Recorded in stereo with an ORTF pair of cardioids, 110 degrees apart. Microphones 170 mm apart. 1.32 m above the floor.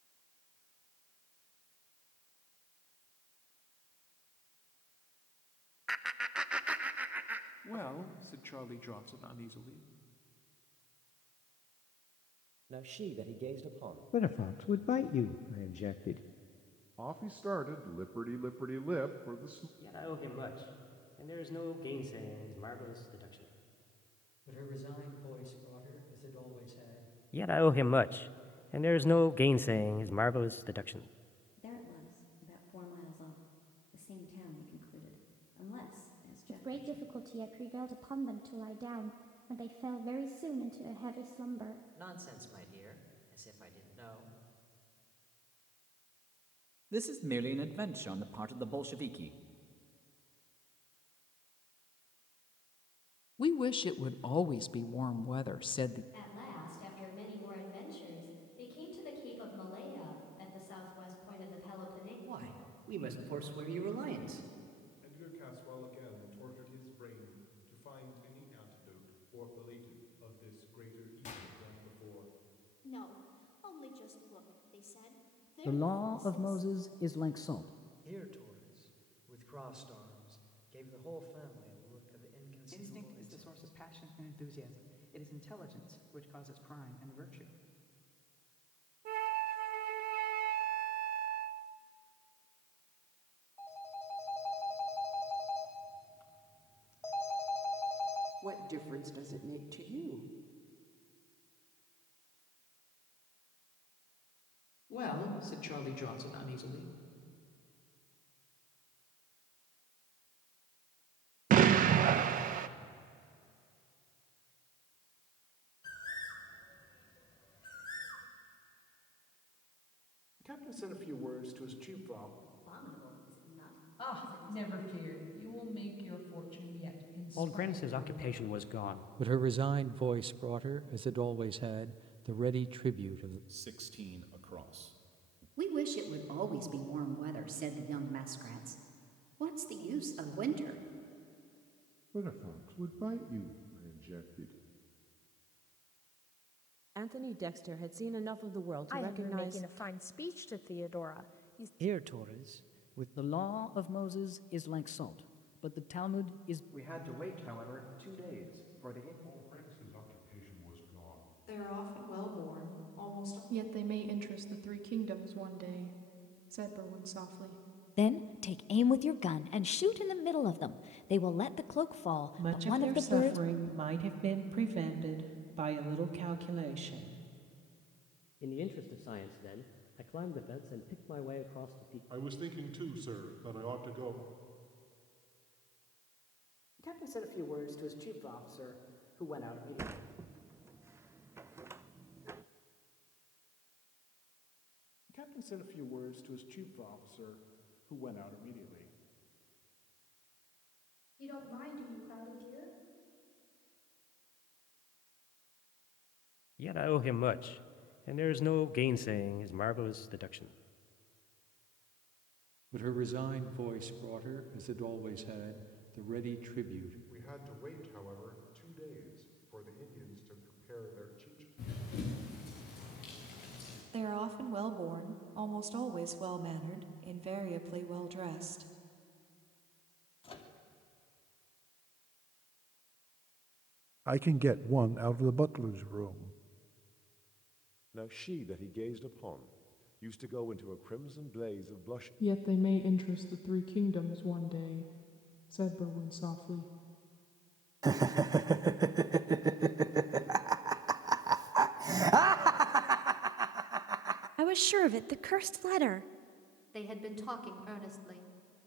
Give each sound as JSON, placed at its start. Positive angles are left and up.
{"t": 5.9, "sound": "laughter", "azimuth_deg": 0, "distance_m": 1.2}
{"t": 7.6, "sound": "a woman speaking", "azimuth_deg": 15, "distance_m": 2.0}
{"t": 12.7, "sound": "a man speaking", "azimuth_deg": -45, "distance_m": 1.8}
{"t": 14.1, "sound": "a man speaking", "azimuth_deg": 45, "distance_m": 0.9}
{"t": 17.0, "sound": "a man speaking", "azimuth_deg": -10, "distance_m": 1.1}
{"t": 19.8, "sound": "a man speaking", "azimuth_deg": 25, "distance_m": 3.5}
{"t": 24.5, "sound": "a man speaking", "azimuth_deg": 45, "distance_m": 6.0}
{"t": 27.3, "sound": "a man speaking", "azimuth_deg": 15, "distance_m": 0.7}
{"t": 31.6, "sound": "a woman speaking", "azimuth_deg": 45, "distance_m": 2.5}
{"t": 36.5, "sound": "a woman speaking", "azimuth_deg": -20, "distance_m": 1.4}
{"t": 42.0, "sound": "a man speaking", "azimuth_deg": -10, "distance_m": 4.0}
{"t": 46.9, "sound": "a man speaking", "azimuth_deg": -15, "distance_m": 1.6}
{"t": 53.4, "sound": "a woman speaking", "azimuth_deg": 30, "distance_m": 1.0}
{"t": 56.1, "sound": "a woman speaking", "azimuth_deg": 70, "distance_m": 8.0}
{"t": 62.2, "sound": "a man speaking", "azimuth_deg": -65, "distance_m": 4.0}
{"t": 65.0, "sound": "a man speaking", "azimuth_deg": 70, "distance_m": 5.0}
{"t": 71.2, "sound": "a gunshot", "azimuth_deg": 45, "distance_m": 3.0}
{"t": 72.8, "sound": "a woman speaking", "azimuth_deg": 35, "distance_m": 3.5}
{"t": 75.7, "sound": "a man speaking", "azimuth_deg": 20, "distance_m": 1.0}
{"t": 78.0, "sound": "a man speaking", "azimuth_deg": -5, "distance_m": 4.0}
{"t": 82.7, "sound": "a man speaking", "azimuth_deg": 5, "distance_m": 4.0}
{"t": 89.0, "sound": "a flute", "azimuth_deg": -65, "distance_m": 0.6}
{"t": 93.6, "sound": "a phone ringing", "azimuth_deg": 15, "distance_m": 4.5}
{"t": 98.4, "sound": "a woman speaking", "azimuth_deg": -20, "distance_m": 3.5}
{"t": 104.9, "sound": "a woman speaking", "azimuth_deg": 60, "distance_m": 4.5}
{"t": 111.5, "sound": "an explosion", "azimuth_deg": -55, "distance_m": 1.3}
{"t": 115.8, "sound": "a bird", "azimuth_deg": 25, "distance_m": 3.5}
{"t": 120.4, "sound": "a man speaking", "azimuth_deg": -5, "distance_m": 4.5}
{"t": 122.4, "sound": "a woman speaking", "azimuth_deg": 50, "distance_m": 7.0}
{"t": 124.0, "sound": "a woman speaking", "azimuth_deg": 30, "distance_m": 7.0}
{"t": 127.4, "sound": "a man speaking", "azimuth_deg": 60, "distance_m": 1.4}
{"t": 129.2, "sound": "a man speaking", "azimuth_deg": -30, "distance_m": 0.8}
{"t": 133.5, "sound": "a man speaking", "azimuth_deg": -40, "distance_m": 2.0}
{"t": 135.6, "sound": "a woman speaking", "azimuth_deg": -55, "distance_m": 3.5}
{"t": 142.1, "sound": "a man speaking", "azimuth_deg": -15, "distance_m": 1.6}
{"t": 146.9, "sound": "a woman speaking", "azimuth_deg": -20, "distance_m": 1.1}
{"t": 148.9, "sound": "a woman speaking", "azimuth_deg": 15, "distance_m": 1.1}
{"t": 151.8, "sound": "a man speaking", "azimuth_deg": -50, "distance_m": 0.8}
{"t": 153.2, "sound": "a man speaking", "azimuth_deg": 45, "distance_m": 0.8}
{"t": 156.7, "sound": "a man speaking", "azimuth_deg": 10, "distance_m": 4.0}
{"t": 159.2, "sound": "a man speaking", "azimuth_deg": 45, "distance_m": 7.0}
{"t": 161.5, "sound": "a woman speaking", "azimuth_deg": 70, "distance_m": 5.5}
{"t": 163.5, "sound": "a woman speaking", "azimuth_deg": -65, "distance_m": 3.0}
{"t": 168.0, "sound": "a woman speaking", "azimuth_deg": 40, "distance_m": 0.9}
{"t": 172.4, "sound": "a woman speaking", "azimuth_deg": -40, "distance_m": 3.0}
{"t": 178.4, "sound": "a man speaking", "azimuth_deg": 45, "distance_m": 1.2}
{"t": 182.1, "sound": "a man speaking", "azimuth_deg": -30, "distance_m": 3.5}
{"t": 186.8, "sound": "a man speaking", "azimuth_deg": 20, "distance_m": 3.5}
{"t": 189.8, "sound": "a sliding door", "azimuth_deg": -15, "distance_m": 0.7}
{"t": 195.1, "sound": "a man speaking", "azimuth_deg": 50, "distance_m": 2.0}
{"t": 201.2, "sound": "a woman speaking", "azimuth_deg": 60, "distance_m": 6.5}
{"t": 206.6, "sound": "a man speaking", "azimuth_deg": 60, "distance_m": 0.8}
{"t": 212.7, "sound": "a man speaking", "azimuth_deg": -55, "distance_m": 2.0}
{"t": 217.1, "sound": "a man speaking", "azimuth_deg": 5, "distance_m": 5.0}
{"t": 221.6, "sound": "running footsteps", "azimuth_deg": 70, "distance_m": 6.5}
{"t": 223.9, "sound": "a woman speaking", "azimuth_deg": -35, "distance_m": 2.5}
{"t": 230.2, "sound": "a microwave", "azimuth_deg": 35, "distance_m": 2.5}
{"t": 234.1, "sound": "a man speaking", "azimuth_deg": -15, "distance_m": 0.6}
{"t": 237.9, "sound": "a man speaking", "azimuth_deg": 5, "distance_m": 1.0}
{"t": 242.2, "sound": "a woman speaking", "azimuth_deg": 30, "distance_m": 1.5}
{"t": 247.8, "sound": "laughter", "azimuth_deg": -20, "distance_m": 1.1}
{"t": 254.4, "sound": "a woman speaking", "azimuth_deg": -65, "distance_m": 0.6}
{"t": 256.7, "sound": "a woman speaking", "azimuth_deg": 0, "distance_m": 3.5}